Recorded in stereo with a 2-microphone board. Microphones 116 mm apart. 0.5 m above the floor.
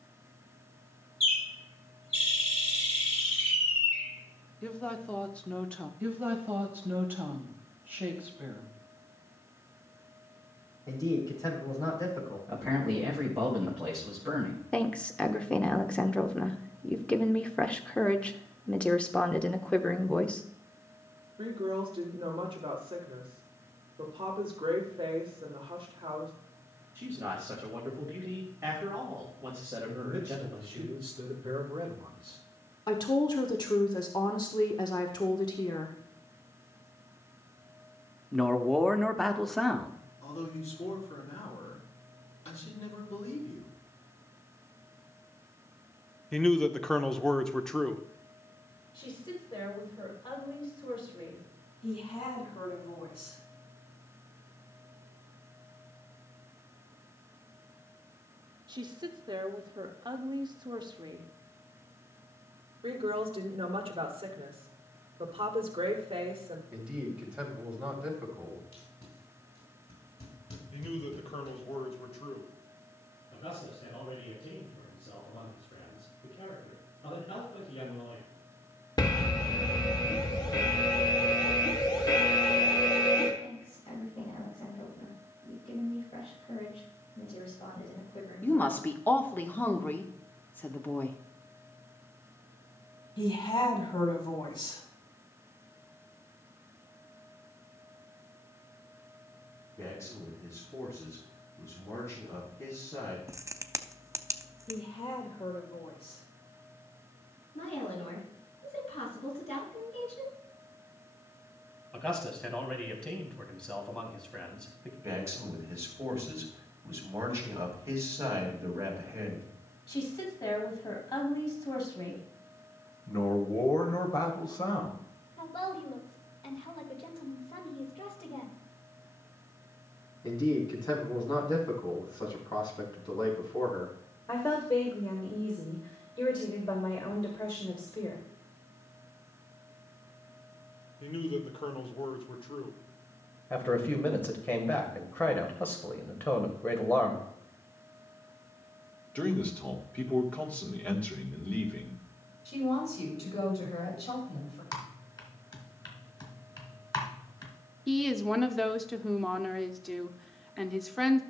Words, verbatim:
Give thy thoughts no tongue. Give thy thoughts no tongue. Shakespeare. Indeed, contentment was not difficult. Apparently every bulb in the place was burning. Thanks, Agrafena Alexandrovna. You've given me fresh courage, Mitty responded in a quivering voice. We girls didn't know much about sickness, but Papa's grave face and the hushed house... She's not such a wonderful beauty, after all, once a set of her gentleman's shoes stood a pair of red ones. I told her the truth as honestly as I've told it here. Nor war nor battle sound. Although you swore for an hour, I should never believe you. He knew that the colonel's words were true. She sits there with her ugly sorcery. He had heard a voice. She sits there with her ugly sorcery. We girls didn't know much about sickness, but Papa's grave face and... Indeed, contentment was not difficult. He knew that the colonel's words were true. Augustus had already obtained for himself among his friends the character of an elfish young lawyer. Thanks, Agrafena Alexandrovna. You've given me fresh courage, Mitty responded in a quivering voice. You must be awfully hungry, said the boy. He had heard a voice. Gadsden with his forces was marching up his side. He had heard a voice. My Eleanor, is it possible to doubt the engagement? Augustus had already obtained for himself among his friends. Gadsden with his forces was marching up his side of the Rappahannock. She sits there with her ugly sorcery. Nor war nor battle sound. How well he looks, and how like a gentleman's son he is dressed again. Indeed, contentment was not difficult with such a prospect of delay before her. I felt vaguely uneasy, irritated by my own depression of spirit. He knew that the colonel's words were true. After a few minutes it came back and cried out huskily in a tone of great alarm. During this talk, people were constantly entering and leaving. She wants you to go to her at Cheltenham for... He is one of those to whom honor is due, and his friends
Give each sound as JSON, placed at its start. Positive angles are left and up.
{"t": 1.2, "sound": "a bird", "side_deg": 70, "distance_m": 5.0}
{"t": 4.6, "sound": "a woman speaking", "side_deg": 10, "distance_m": 0.8}
{"t": 6.0, "sound": "a woman speaking", "side_deg": -15, "distance_m": 2.5}
{"t": 10.9, "sound": "a man speaking", "side_deg": 35, "distance_m": 4.5}
{"t": 12.5, "sound": "a man speaking", "side_deg": 0, "distance_m": 3.0}
{"t": 14.7, "sound": "a woman speaking", "side_deg": 10, "distance_m": 0.9}
{"t": 21.4, "sound": "a woman speaking", "side_deg": -45, "distance_m": 1.6}
{"t": 26.9, "sound": "a man speaking", "side_deg": -25, "distance_m": 2.5}
{"t": 29.9, "sound": "a man speaking", "side_deg": -35, "distance_m": 1.4}
{"t": 32.9, "sound": "a woman speaking", "side_deg": 40, "distance_m": 1.1}
{"t": 38.3, "sound": "a man speaking", "side_deg": 5, "distance_m": 0.8}
{"t": 40.2, "sound": "a man speaking", "side_deg": 70, "distance_m": 4.0}
{"t": 46.3, "sound": "a man speaking", "side_deg": 5, "distance_m": 0.8}
{"t": 48.9, "sound": "a woman speaking", "side_deg": 45, "distance_m": 5.5}
{"t": 51.8, "sound": "a woman speaking", "side_deg": 55, "distance_m": 4.5}
{"t": 58.7, "sound": "a woman speaking", "side_deg": -40, "distance_m": 1.1}
{"t": 62.8, "sound": "a woman speaking", "side_deg": -50, "distance_m": 2.0}
{"t": 66.7, "sound": "a man speaking", "side_deg": -10, "distance_m": 3.5}
{"t": 68.7, "sound": "tape being pulled", "side_deg": 65, "distance_m": 5.0}
{"t": 70.7, "sound": "a man speaking", "side_deg": 60, "distance_m": 2.5}
{"t": 73.3, "sound": "a man speaking", "side_deg": 55, "distance_m": 6.0}
{"t": 79.0, "sound": "an alarm", "side_deg": 40, "distance_m": 1.8}
{"t": 83.4, "sound": "a woman speaking", "side_deg": 65, "distance_m": 4.0}
{"t": 88.4, "sound": "a woman speaking", "side_deg": 15, "distance_m": 0.9}
{"t": 93.2, "sound": "a woman speaking", "side_deg": 55, "distance_m": 3.5}
{"t": 99.8, "sound": "a man speaking", "side_deg": 25, "distance_m": 3.5}
{"t": 103.3, "sound": "a crack", "side_deg": -25, "distance_m": 0.5}
{"t": 104.7, "sound": "a woman speaking", "side_deg": 55, "distance_m": 1.3}
{"t": 107.5, "sound": "a woman speaking", "side_deg": 80, "distance_m": 5.0}
{"t": 111.9, "sound": "a man speaking", "side_deg": 5, "distance_m": 2.5}
{"t": 115.0, "sound": "a man speaking", "side_deg": -25, "distance_m": 3.0}
{"t": 119.9, "sound": "a woman speaking", "side_deg": 45, "distance_m": 2.5}
{"t": 123.1, "sound": "a man speaking", "side_deg": 35, "distance_m": 2.0}
{"t": 125.4, "sound": "a woman speaking", "side_deg": 55, "distance_m": 2.0}
{"t": 130.2, "sound": "a man speaking", "side_deg": 40, "distance_m": 3.5}
{"t": 134.3, "sound": "a woman speaking", "side_deg": 40, "distance_m": 1.9}
{"t": 141.0, "sound": "a man speaking", "side_deg": 50, "distance_m": 1.3}
{"t": 143.5, "sound": "a man speaking", "side_deg": 15, "distance_m": 2.0}
{"t": 149.2, "sound": "a man speaking", "side_deg": 15, "distance_m": 1.4}
{"t": 152.4, "sound": "a woman speaking", "side_deg": 65, "distance_m": 5.5}
{"t": 154.7, "sound": "typing on a keyboard", "side_deg": 40, "distance_m": 1.8}
{"t": 157.9, "sound": "a woman speaking", "side_deg": 0, "distance_m": 0.8}